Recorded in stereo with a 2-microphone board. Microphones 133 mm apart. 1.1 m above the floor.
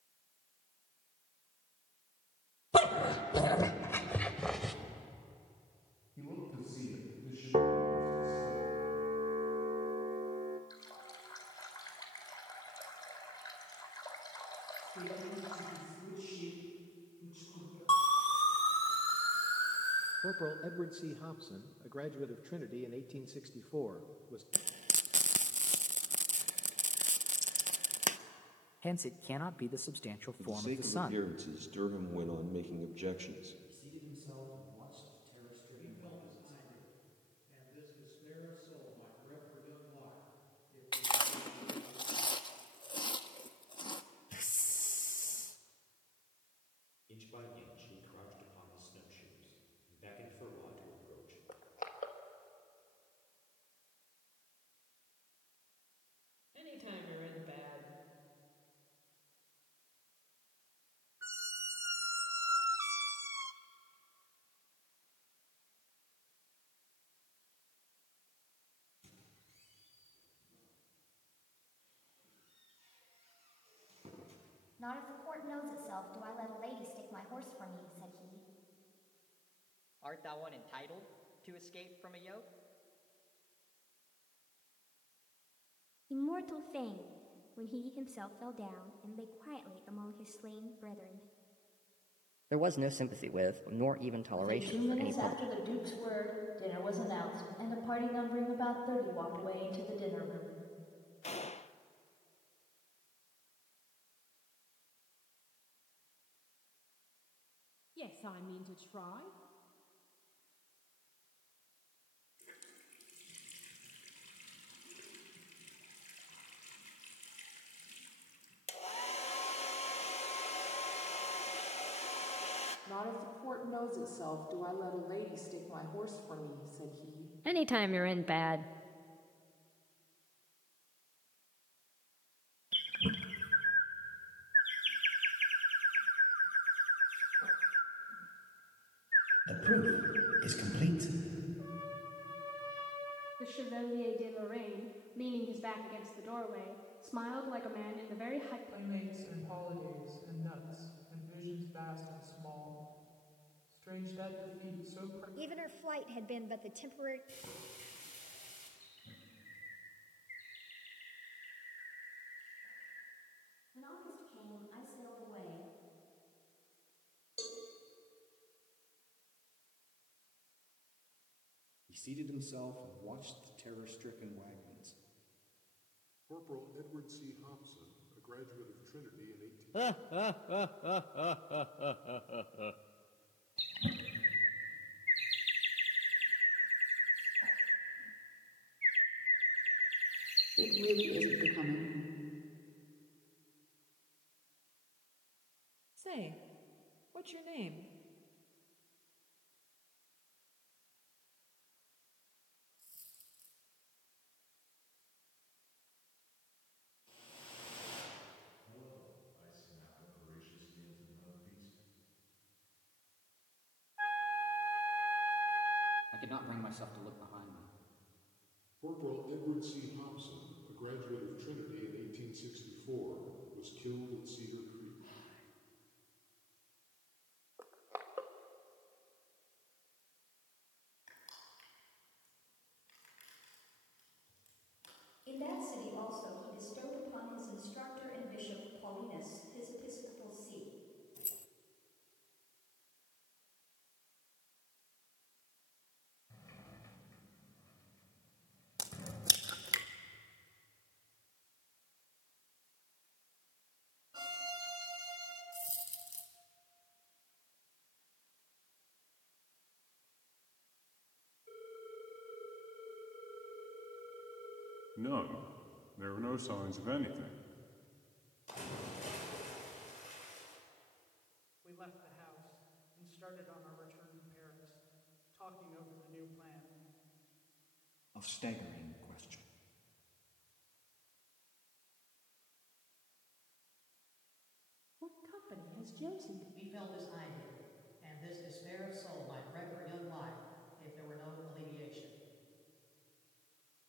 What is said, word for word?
Corporal Edward C. Hobson, a graduate of Trinity in eighteen sixty-four, was... Hence, it cannot be the substantial form of the sun. For the sake of appearances, Durham went on making objections. He seated himself and watched the terrestrial visits. And this despair of soul might rip young life. Inch by inch, he crouched upon his snowshoes, and beckoned for Rod to approach. Anytime you're in bed. Not if the court knows itself do I let a lady stick my horse for me, said he. Art thou one entitled to escape from a yoke? Immortal fame, when he himself fell down and lay quietly among his slain brethren. There was no sympathy with, nor even toleration for any public. Two minutes after the Duke's word, dinner was announced, and a party numbering about thirty walked away into the dinner room. Yes, I mean to try. Not if the court knows itself do I let a lady stick my horse for me, said he. Anytime you're in bad. The proof is complete. The Chevalier de Lorraine, leaning his back against the doorway, smiled like a man in the very height. Playmates and holidays and nuts and visions vast and small. Strange that defeat so pre- Even her flight had been but the temporary... When August came, I sailed away. He seated himself and watched the terror-stricken wagons. Corporal Edward C. Hobson, a graduate of Trinity in eighteen... It really isn't becoming. Say, what's your name? I could not bring myself to look behind me. Corporal Edward C. Hobson, a graduate of Trinity in eighteen sixty-four, was killed at Cedar Creek. In that city also he bestowed upon his instructor and bishop Paulinus his episcopal see. No, there were no signs of anything. We left the house and started on our return to Paris, talking over the new plan. Of staggering question. What company has chosen? He felt as I did, and this despair of soul might wreck her young life if there were no alleviation.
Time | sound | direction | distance
2.7 | a dog barking | 50° left (ahead or behind) | 1.3 m
6.2 | a man speaking | 20° left (ahead or behind) | 5.5 m
7.5 | a piano | 60° right (ahead or behind) | 1.1 m
10.7 | a running tap | 30° left (ahead or behind) | 3 m
14.8 | a woman speaking | 65° left (ahead or behind) | 10 m
17.9 | a siren | 50° left (ahead or behind) | 9.5 m
20.2 | a man speaking | 10° right (ahead or behind) | 0.9 m
24.5 | frying | 70° right (ahead or behind) | 0.6 m
28.8 | a man speaking | 15° left (ahead or behind) | 0.5 m
30.4 | a man speaking | 55° right (ahead or behind) | 1.6 m
33.6 | a man speaking | 40° right (ahead or behind) | 8.5 m
35.8 | a man speaking | 80° left | 9.5 m
40.9 | chewing | 35° left (ahead or behind) | 1.0 m
44.3 | a hiss | 80° left | 0.9 m
47.1 | a man speaking | 75° left (ahead or behind) | 4.5 m
51.5 | crushing | 75° left (ahead or behind) | 1.5 m
56.5 | a woman speaking | 60° right (ahead or behind) | 5 m
61.2 | a squeak | 20° right (ahead or behind) | 0.6 m
69.0 | a squeak | 50° right (ahead or behind) | 7 m
74.8 | a woman speaking | 10° left (ahead or behind) | 5.5 m
80.0 | a man speaking | 5° left (ahead or behind) | 1.8 m
86.1 | a woman speaking | 5° right (ahead or behind) | 1.3 m
92.5 | a man speaking | 70° right (ahead or behind) | 0.5 m
94.4 | a woman speaking | 30° left (ahead or behind) | 6 m
101.2 | a gunshot | 55° left (ahead or behind) | 0.5 m
108.0 | a woman speaking | 35° left (ahead or behind) | 1.1 m
112.4 | a running tap | 75° left (ahead or behind) | 3 m
118.7 | a hair dryer | 55° left (ahead or behind) | 1.1 m
122.9 | a woman speaking | 30° left (ahead or behind) | 2.5 m
127.5 | a woman speaking | 10° right (ahead or behind) | 0.6 m
132.7 | a bird | 75° right (ahead or behind) | 0.9 m
139.5 | a man speaking | 75° right (ahead or behind) | 4.5 m
141.6 | a trumpet | 30° right (ahead or behind) | 5.5 m
143.4 | a woman speaking | 10° right (ahead or behind) | 1.9 m
148.7 | a woman speaking | 25° right (ahead or behind) | 5 m
155.4 | a woman speaking | 70° right (ahead or behind) | 0.8 m
157.3 | frying | 75° left (ahead or behind) | 5 m
158.8 | a bird | 80° left | 6.5 m
163.7 | a woman speaking | 55° left (ahead or behind) | 8.5 m
167.4 | a cowbell | 55° left (ahead or behind) | 4 m
171.9 | a man speaking | 75° right (ahead or behind) | 1.8 m
176.3 | a man speaking | 25° right (ahead or behind) | 3 m
179.7 | laughter | 60° left (ahead or behind) | 0.6 m
183.6 | a bird | 60° right (ahead or behind) | 1.6 m
190.6 | a woman speaking | 35° right (ahead or behind) | 3 m
196.0 | a woman speaking | 55° right (ahead or behind) | 1.1 m
202.8 | a dropped coin | 80° left | 4.5 m
207.1 | a whoosh | 40° left (ahead or behind) | 7 m
208.7 | a man speaking | 80° left | 9 m
214.0 | a flute | 15° right (ahead or behind) | 1.9 m
216.1 | a man speaking | 50° right (ahead or behind) | 2.5 m
218.8 | a man speaking | 80° right | 4 m
225.0 | whispering | 85° left | 2.0 m
227.6 | crushing | 20° right (ahead or behind) | 1.4 m
231.1 | crushing | 65° left (ahead or behind) | 8 m
235.3 | a woman speaking | 80° left | 8 m
241.2 | keys jangling | 70° left (ahead or behind) | 0.6 m
246.3 | a sliding door | 25° left (ahead or behind) | 1.5 m
248.8 | a crack | 30° right (ahead or behind) | 0.9 m
254.1 | a violin | 35° right (ahead or behind) | 2.5 m
255.5 | a dropped coin | 70° left (ahead or behind) | 2.5 m
261.5 | a ringtone | 80° left | 6.5 m
265.0 | a man speaking | 25° right (ahead or behind) | 1.7 m
268.5 | a splash | 70° left (ahead or behind) | 4.5 m
271.6 | a man speaking | 5° right (ahead or behind) | 5 m
278.1 | a man speaking | 65° left (ahead or behind) | 1.7 m
285.0 | a woman speaking | 30° right (ahead or behind) | 2 m
286.6 | a man speaking | 5° left (ahead or behind) | 9.5 m